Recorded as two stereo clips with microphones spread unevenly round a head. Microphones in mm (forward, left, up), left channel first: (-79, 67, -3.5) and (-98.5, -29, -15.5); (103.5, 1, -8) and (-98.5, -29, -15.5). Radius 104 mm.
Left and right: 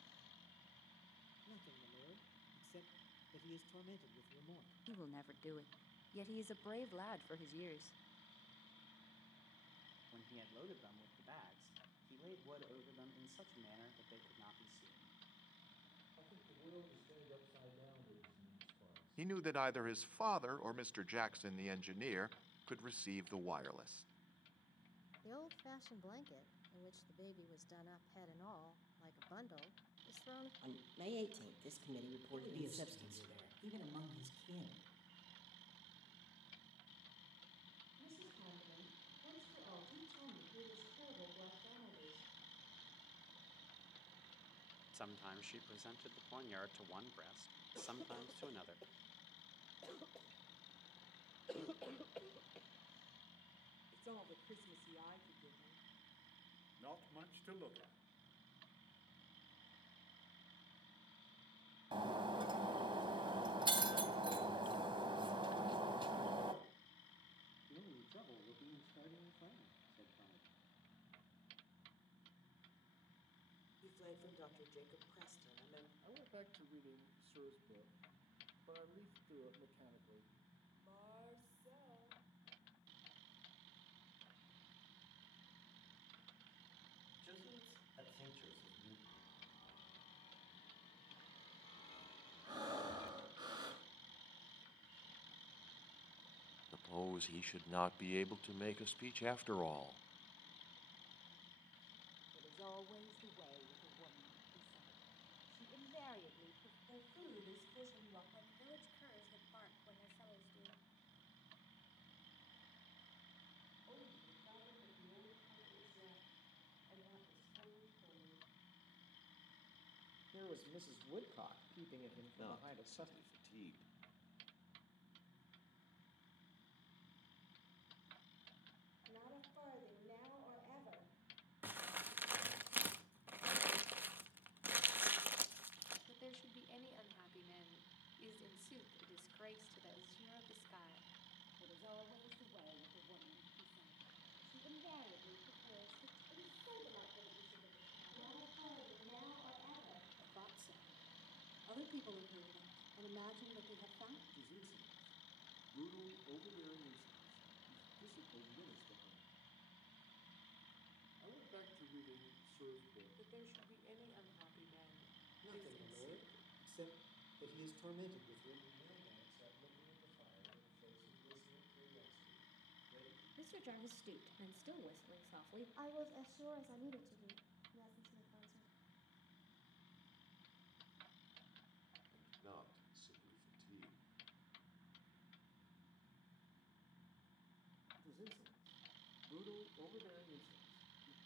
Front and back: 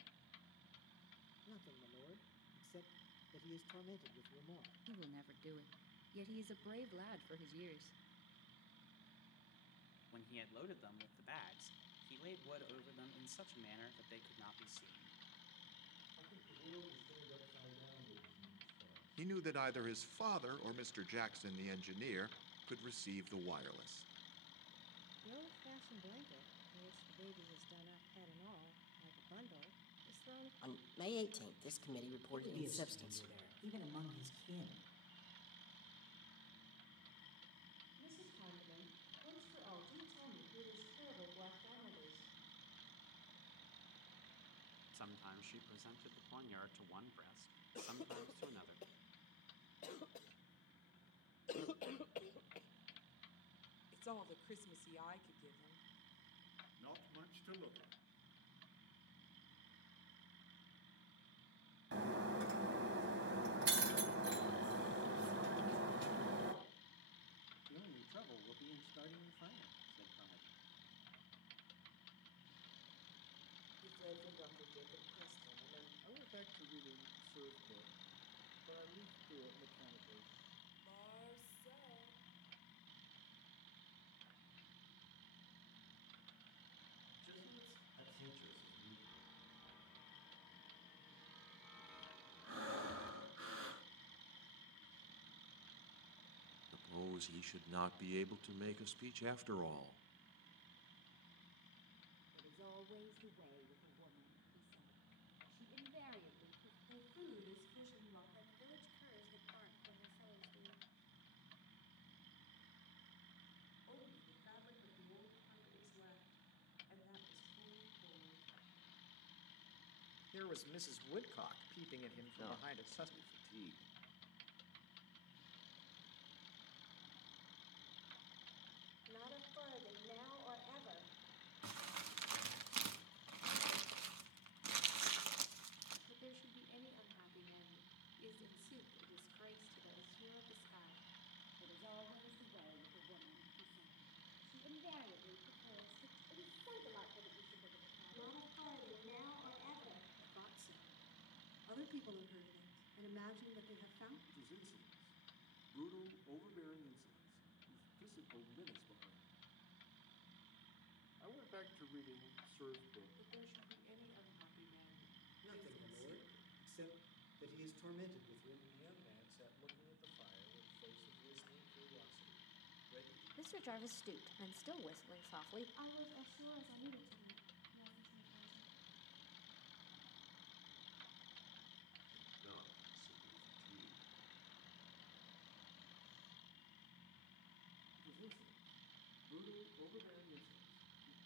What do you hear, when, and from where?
1.5 s a man speaking: 80° left, 0.8 m
4.9 s a woman speaking: 145° left, 0.6 m
10.1 s a man speaking: 35° right, 1.2 m
16.2 s a man speaking: 135° right, 5 m
19.2 s a man speaking: 170° right, 0.5 m
25.2 s a woman speaking: 135° left, 0.7 m
30.6 s a man speaking: 60° right, 1.1 m
32.3 s a man speaking: 110° right, 2.5 m
38.0 s a woman speaking: 110° right, 4 m
44.9 s a man speaking: 175° left, 1.0 m
47.8 s a cough: 10° right, 0.5 m
53.9 s a woman speaking: 50° right, 1.2 m
56.8 s a man speaking: 170° right, 2 m
61.9 s breaking glass: 140° right, 2.5 m
67.7 s a man speaking: 10° left, 1.2 m
73.8 s a woman speaking: 140° left, 4 m
76.0 s a man speaking: 120° right, 1.0 m
80.6 s a woman speaking: 45° right, 5 m
87.1 s a man speaking: 175° right, 9 m
89.0 s a chime: 105° left, 2.5 m
92.4 s breathing: 145° right, 7 m
96.7 s a man speaking: 155° left, 0.7 m
102.3 s a woman speaking: 145° left, 1.3 m
106.9 s a woman speaking: 160° right, 5 m
108.3 s a woman speaking: 145° left, 3 m
113.9 s a woman speaking: 35° right, 3.5 m
120.3 s a man speaking: 35° right, 1.1 m
122.1 s a man speaking: 90° left, 1.3 m
129.1 s a woman speaking: 90° right, 5 m
131.6 s crumpling: 170° right, 1.2 m
136.1 s a woman speaking: 165° left, 3 m
141.6 s a woman speaking: 115° right, 2 m
146.3 s a woman speaking: 100° right, 4 m
148.1 s a woman speaking: 45° right, 8.5 m
150.2 s a woman speaking: 140° right, 2.5 m
154.3 s a man speaking: 100° left, 1.8 m
161.2 s a man speaking: 90° right, 2.5 m
163.2 s a woman speaking: 165° right, 4 m
165.4 s a man speaking: 140° right, 3.5 m
168.7 s a man speaking: 70° right, 5 m
173.4 s a woman speaking: 70° right, 1.1 m
175.8 s a woman speaking: 155° right, 1.9 m
182.1 s a man speaking: 135° right, 3.5 m
188.0 s a man speaking: 155° right, 1.9 m